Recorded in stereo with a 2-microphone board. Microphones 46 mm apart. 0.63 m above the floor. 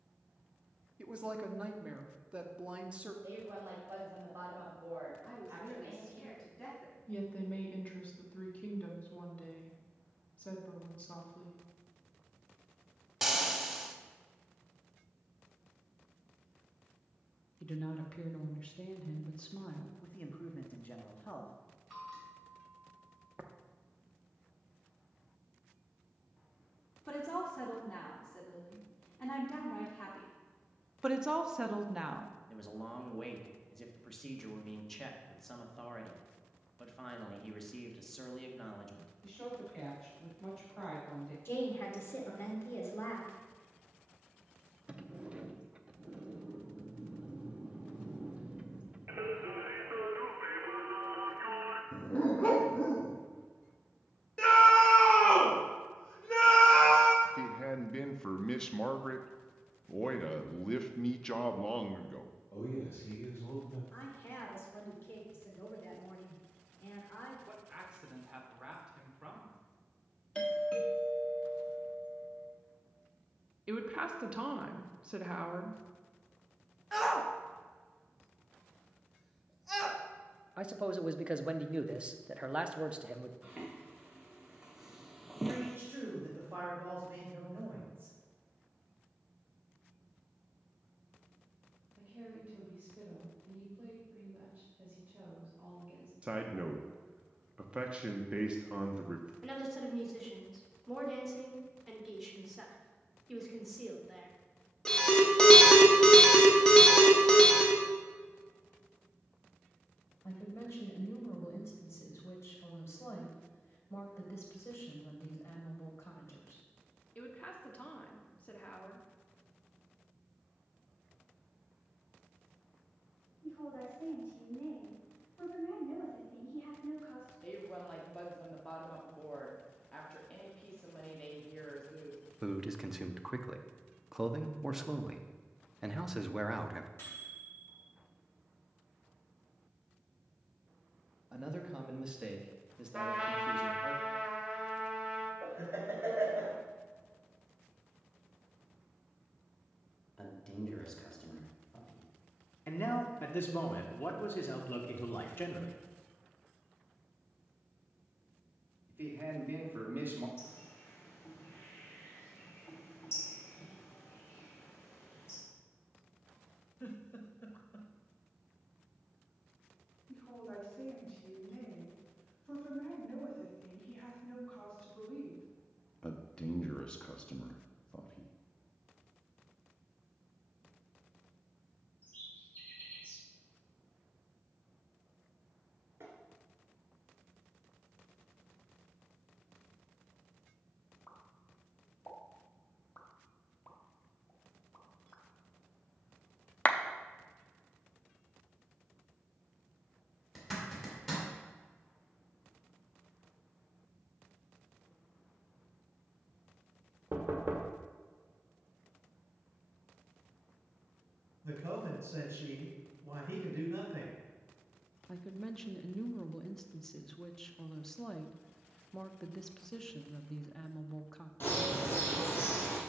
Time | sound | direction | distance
1.0 | a woman speaking | 25° right (ahead or behind) | 0.9 m
3.2 | a woman speaking | 65° right (ahead or behind) | 3 m
5.2 | a woman speaking | 15° left (ahead or behind) | 4 m
7.1 | a woman speaking | 35° left (ahead or behind) | 1.3 m
13.2 | frying | 5° right (ahead or behind) | 0.9 m
17.6 | a woman speaking | 25° left (ahead or behind) | 0.9 m
20.0 | a man speaking | 35° left (ahead or behind) | 0.9 m
21.9 | a bell | 5° left (ahead or behind) | 3 m
23.4 | tapping | 35° right (ahead or behind) | 0.7 m
27.1 | a woman speaking | 30° left (ahead or behind) | 1.4 m
31.0 | a woman speaking | 15° right (ahead or behind) | 0.5 m
32.5 | a man speaking | 5° left (ahead or behind) | 0.9 m
39.2 | a woman speaking | 10° left (ahead or behind) | 3.5 m
41.5 | a woman speaking | 65° left (ahead or behind) | 1.7 m
44.9 | a sliding door | 25° right (ahead or behind) | 0.5 m
49.1 | singing | 70° right (ahead or behind) | 0.8 m
51.9 | a dog barking | 30° left (ahead or behind) | 1.5 m
54.4 | a scream | 20° left (ahead or behind) | 2 m
57.2 | a man speaking | 15° left (ahead or behind) | 0.5 m
62.5 | a man speaking | 70° left (ahead or behind) | 1.9 m
63.9 | a woman speaking | 55° left (ahead or behind) | 2.0 m
67.5 | a man speaking | 20° right (ahead or behind) | 1.6 m
70.3 | a doorbell | 20° left (ahead or behind) | 1.3 m
73.7 | a woman speaking | 25° right (ahead or behind) | 0.7 m
76.9 | a shout | 5° right (ahead or behind) | 0.7 m
80.6 | a man speaking | 25° right (ahead or behind) | 0.5 m
83.4 | footsteps | 15° right (ahead or behind) | 3 m
85.5 | a man speaking | 50° right (ahead or behind) | 3 m
92.0 | a woman speaking | 30° right (ahead or behind) | 2 m
96.2 | a man speaking | 25° right (ahead or behind) | 0.7 m
99.4 | a woman speaking | centre (ahead or behind) | 1.8 m
104.8 | an alarm | 15° left (ahead or behind) | 1.2 m
110.2 | a woman speaking | 80° left | 2.5 m
117.2 | a woman speaking | 35° left (ahead or behind) | 1.2 m
123.4 | a woman speaking | 55° left (ahead or behind) | 3.5 m
127.4 | a woman speaking | 20° left (ahead or behind) | 1.1 m
132.4 | a man speaking | 10° right (ahead or behind) | 0.6 m
137.0 | a microwave | 55° left (ahead or behind) | 3 m
141.3 | a man speaking | 20° right (ahead or behind) | 1.0 m
142.9 | a trumpet | 15° right (ahead or behind) | 1.0 m
145.4 | laughter | 70° right (ahead or behind) | 1.8 m
150.2 | a man speaking | 15° left (ahead or behind) | 1.6 m
152.7 | a man speaking | 55° left (ahead or behind) | 1.1 m
158.9 | a man speaking | 50° right (ahead or behind) | 1.7 m
160.4 | a bird | 65° left (ahead or behind) | 2 m
166.8 | a giggle | 50° left (ahead or behind) | 1.1 m
170.1 | a woman speaking | 20° left (ahead or behind) | 3.5 m
176.0 | a man speaking | 20° left (ahead or behind) | 0.6 m
182.0 | a bird | 35° left (ahead or behind) | 2.5 m
186.0 | tapping | 65° right (ahead or behind) | 2.5 m
191.1 | a pop | 40° left (ahead or behind) | 1.5 m
196.7 | a clap | 35° left (ahead or behind) | 0.5 m
200.3 | a zipper | centre (ahead or behind) | 2 m
207.1 | knocking | 50° right (ahead or behind) | 1.2 m
211.4 | a man speaking | 75° right (ahead or behind) | 2.5 m
215.1 | a woman speaking | 10° left (ahead or behind) | 0.6 m
221.4 | a bird | 45° left (ahead or behind) | 3.5 m